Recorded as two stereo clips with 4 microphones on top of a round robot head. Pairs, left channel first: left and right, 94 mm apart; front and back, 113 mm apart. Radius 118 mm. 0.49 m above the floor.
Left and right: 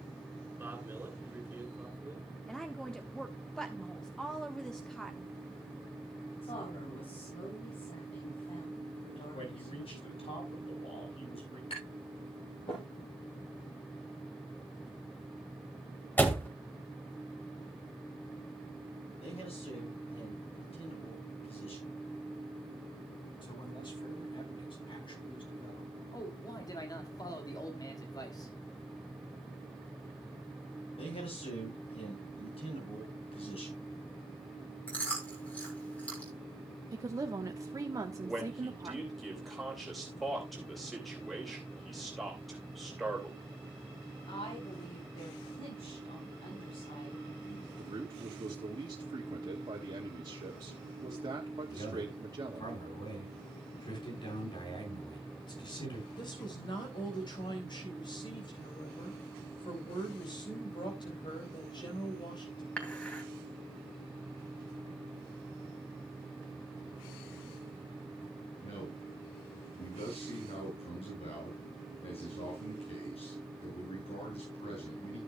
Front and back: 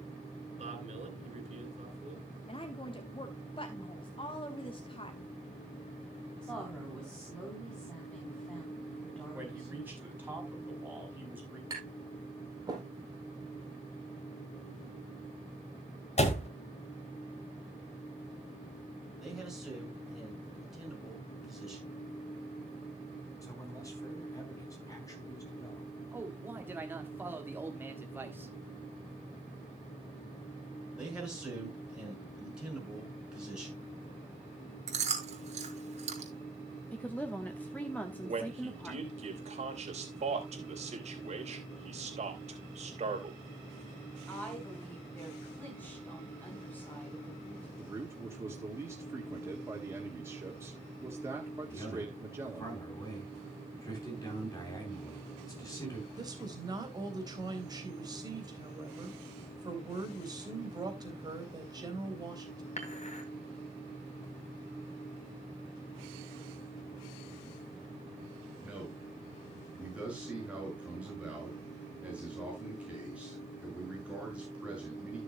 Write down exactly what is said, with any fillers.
Bob Miller, U P S outfit. And I'm going to work buttonholes all over this cotton. Oliver was slowly sapping fat. When he reached the top of the wall, he was green. They had assumed an tenable position. So when less further evidence actually is developed. Oh, why did I not follow the old man's advice? They had assumed an untenable position. He could live on it three months and when sleep in the park. When he did give conscious thought to the situation, he stopped, startled. I believe they're clinched on the underside. The route, which was the least frequented by the enemy's ships, was that by the Strait Magellan. Farther away, drifted down diagonally. It's considered. This was not all the triumph she received, however, for word was soon brought to her that General Washington. Does see how it comes about, as is often the case, that will regard as present many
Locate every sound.
0.6 s a man speaking: 160° right, 4 m
2.5 s a woman speaking: 10° left, 1.3 m
6.4 s a woman speaking: 85° left, 4 m
9.3 s a man speaking: 105° left, 5.5 m
11.7 s tapping: 120° left, 4.5 m
16.2 s a door slam: 20° left, 2 m
19.2 s a man speaking: 95° left, 6.5 m
23.4 s a man speaking: 60° left, 4 m
26.1 s a man speaking: 115° left, 1.7 m
31.0 s a man speaking: 100° left, 6 m
34.9 s chewing: 165° left, 3.5 m
36.9 s a woman speaking: 65° right, 1.2 m
38.2 s a man speaking: straight behind, 3.5 m
44.3 s a woman speaking: 75° left, 6.5 m
47.8 s a man speaking: 120° right, 1.7 m
51.7 s a man speaking: 60° left, 7 m
56.2 s a woman speaking: 130° left, 3.5 m
62.8 s dishes clattering: 15° left, 2.5 m
68.6 s a man speaking: 100° left, 6.5 m